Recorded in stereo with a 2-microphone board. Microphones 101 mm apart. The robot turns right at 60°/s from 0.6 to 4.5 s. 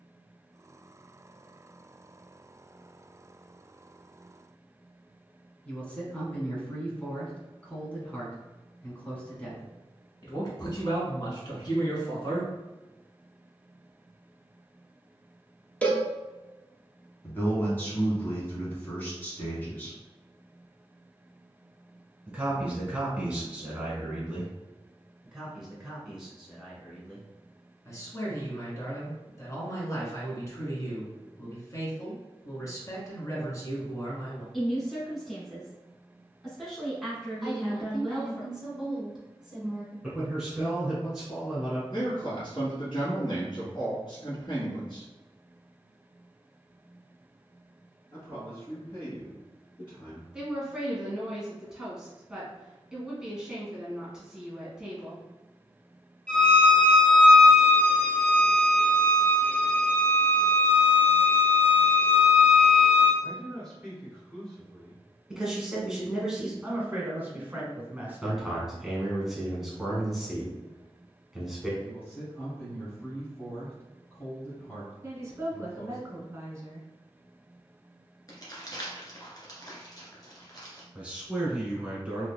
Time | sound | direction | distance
5.7 | a man speaking | 15° left (ahead or behind) | 1.2 m
10.2 | a man speaking | 45° left (ahead or behind) | 1.4 m
15.8 | a cowbell | 15° left (ahead or behind) | 1.2 m
17.2 | a man speaking | 20° left (ahead or behind) | 1.6 m
22.3 | a man speaking | 15° right (ahead or behind) | 1.1 m
25.2 | a man speaking | 5° right (ahead or behind) | 1.7 m
27.9 | a man speaking | 30° left (ahead or behind) | 1.5 m
34.5 | a woman speaking | centre (ahead or behind) | 1.2 m
37.4 | a woman speaking | 5° right (ahead or behind) | 1.7 m
40.0 | a man speaking | 5° right (ahead or behind) | 1.5 m
41.9 | a man speaking | 45° left (ahead or behind) | 1.8 m
48.1 | a man speaking | 45° left (ahead or behind) | 1.5 m
50.3 | a woman speaking | 10° right (ahead or behind) | 1.6 m
56.3 | a violin | 15° left (ahead or behind) | 1.1 m
63.2 | a man speaking | 5° left (ahead or behind) | 1.7 m
65.3 | a man speaking | 5° right (ahead or behind) | 1.1 m
66.6 | a man speaking | 15° right (ahead or behind) | 1.0 m
68.2 | a man speaking | 5° right (ahead or behind) | 1.1 m
71.8 | a man speaking | 20° left (ahead or behind) | 1.5 m
75.0 | a woman speaking | 25° right (ahead or behind) | 1.3 m
78.3 | crumpling | 40° left (ahead or behind) | 1.2 m
81.0 | a man speaking | 10° right (ahead or behind) | 1.2 m